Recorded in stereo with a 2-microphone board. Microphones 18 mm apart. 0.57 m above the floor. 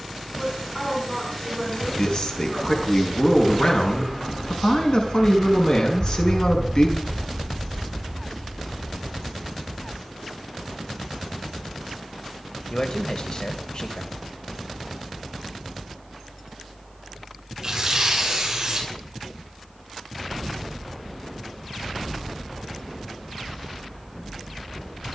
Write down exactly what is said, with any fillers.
This they quickly whirled around to find a funny little man sitting on a big You are too hasty, sir. She cried.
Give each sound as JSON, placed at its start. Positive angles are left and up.
{"t": 0.4, "sound": "a woman speaking", "side_deg": 10, "distance_m": 6.0}
{"t": 1.7, "sound": "a man speaking", "side_deg": 50, "distance_m": 5.5}
{"t": 6.0, "sound": "an explosion", "side_deg": -40, "distance_m": 1.3}
{"t": 12.7, "sound": "a man speaking", "side_deg": 50, "distance_m": 2.5}
{"t": 17.6, "sound": "tearing paper", "side_deg": -30, "distance_m": 7.0}